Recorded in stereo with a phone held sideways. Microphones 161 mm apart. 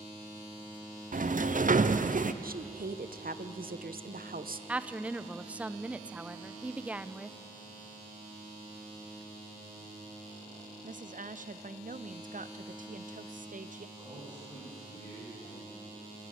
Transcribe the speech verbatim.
She hated having visitors in the house. After an interval of some minutes, however, he began with, Missus Ashe had by no means got to the tea and toast stage yet.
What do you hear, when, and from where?
1.1 s a sliding door: 55° right (ahead or behind), 0.6 m
2.4 s a woman speaking: 65° right (ahead or behind), 0.8 m
4.7 s a woman speaking: 10° right (ahead or behind), 0.6 m
10.8 s a woman speaking: 55° right (ahead or behind), 0.6 m
14.0 s a man speaking: 25° right (ahead or behind), 9.5 m